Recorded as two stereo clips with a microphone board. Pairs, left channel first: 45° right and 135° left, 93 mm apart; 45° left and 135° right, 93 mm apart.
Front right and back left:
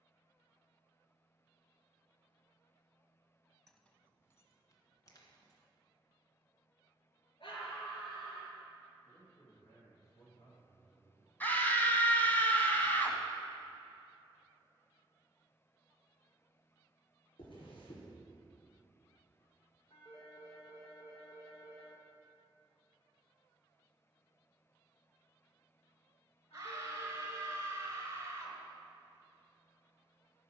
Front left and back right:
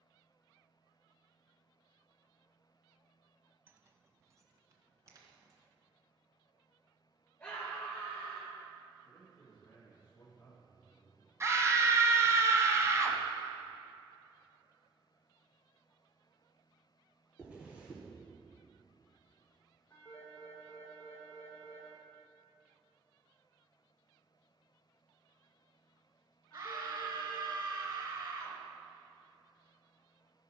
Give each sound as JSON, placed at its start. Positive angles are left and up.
{"t": 3.7, "sound": "keys jangling", "azimuth_deg": -125, "distance_m": 0.8}
{"t": 5.1, "sound": "a finger snap", "azimuth_deg": -85, "distance_m": 1.8}
{"t": 7.4, "sound": "a scream", "azimuth_deg": -30, "distance_m": 4.5}
{"t": 9.1, "sound": "a man speaking", "azimuth_deg": -20, "distance_m": 3.0}
{"t": 11.4, "sound": "a scream", "azimuth_deg": -100, "distance_m": 1.6}
{"t": 17.4, "sound": "a zipper", "azimuth_deg": -60, "distance_m": 4.0}
{"t": 19.9, "sound": "a phone ringing", "azimuth_deg": -25, "distance_m": 4.5}
{"t": 26.5, "sound": "a scream", "azimuth_deg": -165, "distance_m": 2.5}